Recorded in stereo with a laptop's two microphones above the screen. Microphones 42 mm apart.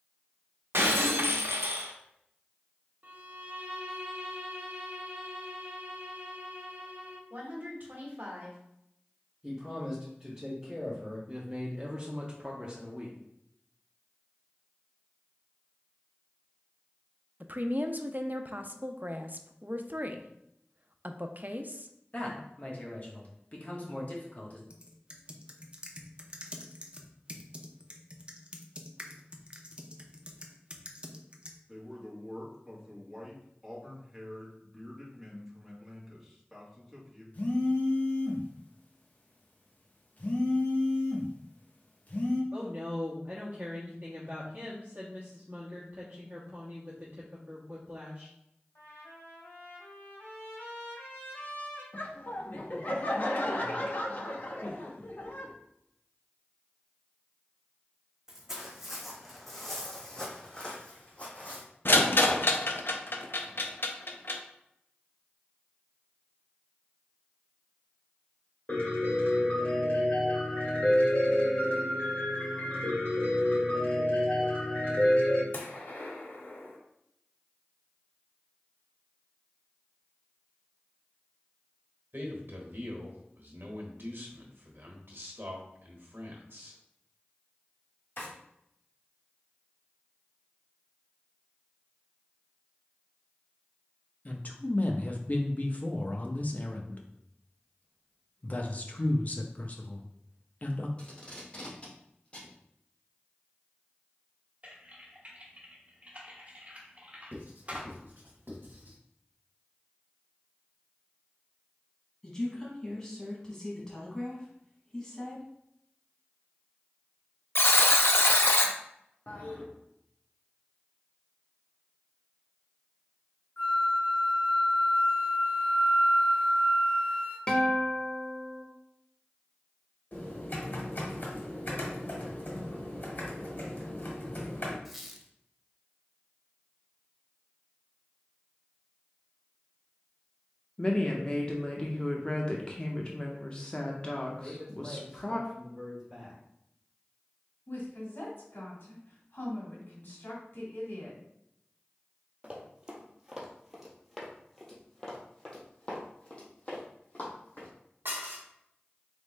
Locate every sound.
0.7 s breaking glass: 80° right, 0.6 m
3.0 s a violin: 45° right (ahead or behind), 0.6 m
7.3 s a woman speaking: 50° right (ahead or behind), 1.3 m
9.4 s a man speaking: 15° right (ahead or behind), 2.5 m
11.3 s a man speaking: 20° right (ahead or behind), 0.7 m
17.4 s a woman speaking: 50° right (ahead or behind), 0.5 m
22.1 s a man speaking: 40° left (ahead or behind), 1.2 m
24.7 s typing on a keyboard: 25° right (ahead or behind), 0.6 m
31.7 s a man speaking: centre (ahead or behind), 1.9 m
37.3 s a phone buzzing: 40° left (ahead or behind), 0.9 m
42.5 s a woman speaking: 30° right (ahead or behind), 1.2 m
48.8 s a trumpet: 75° left (ahead or behind), 1.9 m
51.9 s laughter: 50° left (ahead or behind), 0.9 m
58.3 s footsteps: 10° right (ahead or behind), 2 m; by 61.6 s 40° left (ahead or behind), 1.8 m
61.9 s a rattle: 60° left (ahead or behind), 0.5 m
68.7 s a piano: 45° left (ahead or behind), 2.5 m
75.5 s a gunshot: 60° left (ahead or behind), 1.0 m
82.1 s a man speaking: 65° right (ahead or behind), 1.3 m
88.2 s a drawer: 60° left (ahead or behind), 1.9 m
94.2 s a man speaking: 40° left (ahead or behind), 0.7 m
101.0 s tape being pulled: 30° left (ahead or behind), 1.7 m
104.6 s typing on a keyboard: 35° right (ahead or behind), 1.4 m
107.3 s writing: 60° right (ahead or behind), 1.4 m
112.2 s a woman speaking: 25° left (ahead or behind), 0.9 m
117.5 s a buzzer: 70° left (ahead or behind), 0.5 m
119.3 s a toilet flushing: 60° left (ahead or behind), 1.0 m
123.6 s a flute: 35° left (ahead or behind), 1.3 m
127.5 s a guitar: 25° left (ahead or behind), 1.0 m
130.1 s typing on a keyboard: 55° left (ahead or behind), 1.2 m
134.8 s a squeak: centre (ahead or behind), 0.9 m
140.8 s a woman speaking: 25° left (ahead or behind), 0.7 m
144.4 s a man speaking: 10° right (ahead or behind), 2.5 m
147.7 s a woman speaking: 75° left (ahead or behind), 1.9 m
152.4 s running footsteps: 30° right (ahead or behind), 1.6 m; by 157.7 s 45° left (ahead or behind), 3 m
158.1 s dishes clattering: 80° right, 1.1 m